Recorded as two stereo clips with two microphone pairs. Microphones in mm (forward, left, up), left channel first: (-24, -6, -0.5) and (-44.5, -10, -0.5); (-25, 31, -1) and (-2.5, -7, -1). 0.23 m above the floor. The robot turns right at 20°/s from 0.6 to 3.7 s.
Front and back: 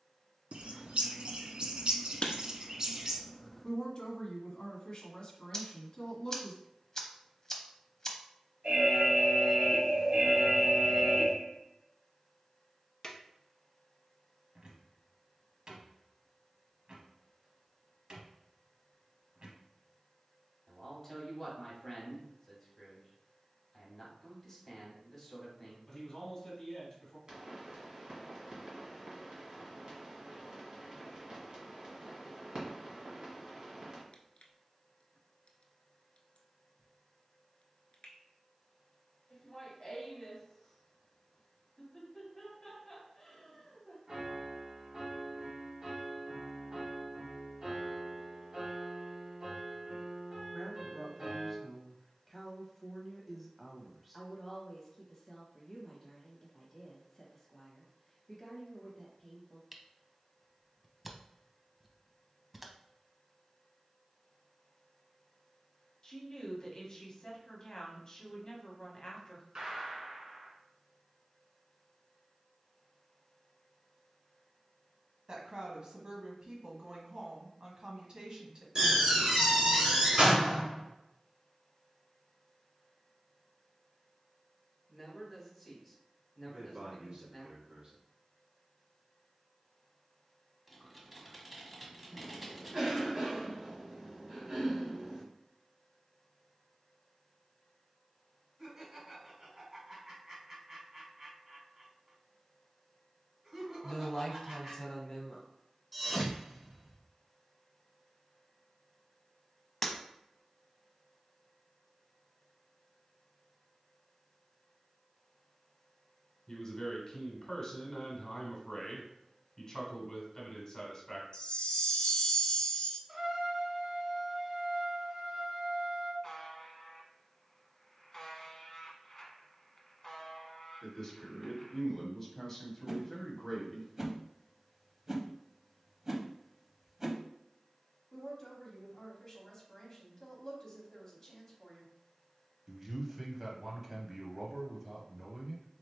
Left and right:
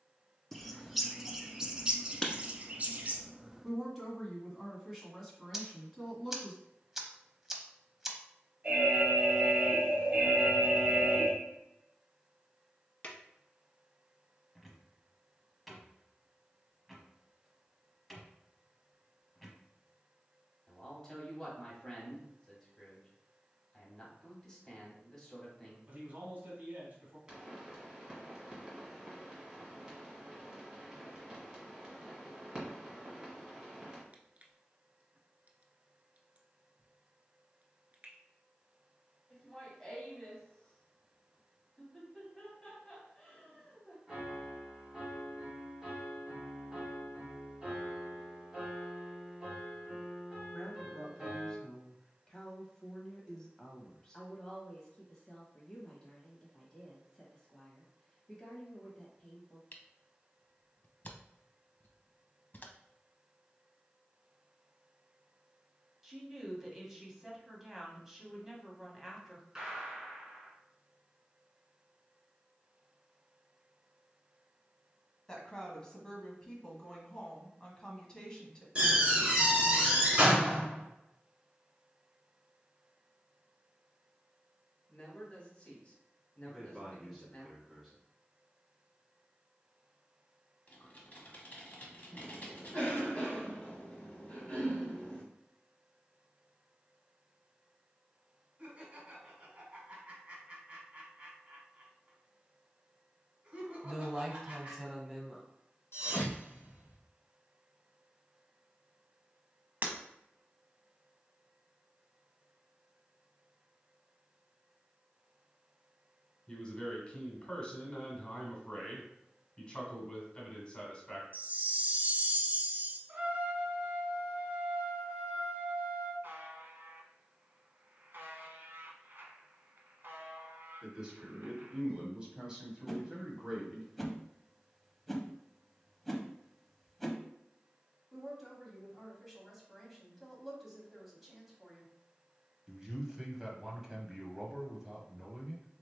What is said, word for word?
We worked over you with artificial respiration till it looked as... Now, I'll tell you what, my friend, said Scrooge. I am not going to stand for this sort of thing. But he was almost at the edge before... It's my anus. Grandpa brought flowers home. California is ours. I would always keep a cell for you, my darling, if I did, said the squire, regarding her with that painful... She knew that if she set her down, she would never run after her. That crowd of suburban people going home on commutation tickets. Never does it cease. Never does it begin. Use of never... third person. No lifetime son on them. He was a very keen person, and I'm afraid he chuckled with evident satisfaction. At this period, England was passing through a very grave... We worked over you with artificial respiration till it looked as if there was a chance for you. Do you think that one can be a robber without knowing it?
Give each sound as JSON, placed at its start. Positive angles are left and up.
{"t": 0.5, "sound": "a bird", "azimuth_deg": -155, "distance_m": 0.6}
{"t": 2.2, "sound": "writing", "azimuth_deg": 45, "distance_m": 0.9}
{"t": 3.6, "sound": "a woman speaking", "azimuth_deg": 30, "distance_m": 1.5}
{"t": 5.5, "sound": "ticking", "azimuth_deg": 5, "distance_m": 0.7}
{"t": 8.6, "sound": "an alarm", "azimuth_deg": -130, "distance_m": 2.0}
{"t": 13.0, "sound": "a drawer", "azimuth_deg": 70, "distance_m": 0.8}
{"t": 14.6, "sound": "a cupboard door", "azimuth_deg": -155, "distance_m": 0.9}
{"t": 20.7, "sound": "a man speaking", "azimuth_deg": 65, "distance_m": 1.7}
{"t": 25.9, "sound": "a man speaking", "azimuth_deg": -35, "distance_m": 2.0}
{"t": 27.3, "sound": "a pop", "azimuth_deg": -130, "distance_m": 1.6}
{"t": 34.1, "sound": "crushing", "azimuth_deg": -10, "distance_m": 0.6}
{"t": 39.3, "sound": "laughter", "azimuth_deg": 45, "distance_m": 1.7}
{"t": 44.1, "sound": "a piano", "azimuth_deg": -135, "distance_m": 2.0}
{"t": 50.5, "sound": "a woman speaking", "azimuth_deg": 115, "distance_m": 1.0}
{"t": 54.1, "sound": "a woman speaking", "azimuth_deg": 75, "distance_m": 1.0}
{"t": 59.7, "sound": "a camera shutter", "azimuth_deg": 120, "distance_m": 0.5}
{"t": 66.0, "sound": "a woman speaking", "azimuth_deg": 15, "distance_m": 1.2}
{"t": 69.5, "sound": "a gunshot", "azimuth_deg": -135, "distance_m": 1.4}
{"t": 75.3, "sound": "a woman speaking", "azimuth_deg": 180, "distance_m": 1.3}
{"t": 78.8, "sound": "a door slam", "azimuth_deg": -125, "distance_m": 1.9}
{"t": 84.9, "sound": "a man speaking", "azimuth_deg": 105, "distance_m": 1.8}
{"t": 86.5, "sound": "a man speaking", "azimuth_deg": -150, "distance_m": 1.8}
{"t": 90.7, "sound": "typing on a keyboard", "azimuth_deg": 115, "distance_m": 1.2}
{"t": 92.1, "sound": "a cough", "azimuth_deg": 155, "distance_m": 1.8}
{"t": 98.6, "sound": "laughter", "azimuth_deg": -115, "distance_m": 1.9}
{"t": 103.8, "sound": "a man speaking", "azimuth_deg": 15, "distance_m": 1.3}
{"t": 105.9, "sound": "a thud", "azimuth_deg": 105, "distance_m": 1.1}
{"t": 109.8, "sound": "breaking glass", "azimuth_deg": -55, "distance_m": 0.7}
{"t": 116.5, "sound": "a man speaking", "azimuth_deg": 60, "distance_m": 1.8}
{"t": 121.3, "sound": "a chime", "azimuth_deg": -15, "distance_m": 0.5}
{"t": 123.1, "sound": "a trumpet", "azimuth_deg": -110, "distance_m": 0.9}
{"t": 126.2, "sound": "a buzzer", "azimuth_deg": -50, "distance_m": 0.8}
{"t": 130.8, "sound": "a man speaking", "azimuth_deg": -25, "distance_m": 1.5}
{"t": 132.9, "sound": "a whoosh", "azimuth_deg": -160, "distance_m": 0.6}
{"t": 138.1, "sound": "a woman speaking", "azimuth_deg": 25, "distance_m": 1.3}
{"t": 142.7, "sound": "a man speaking", "azimuth_deg": -120, "distance_m": 1.0}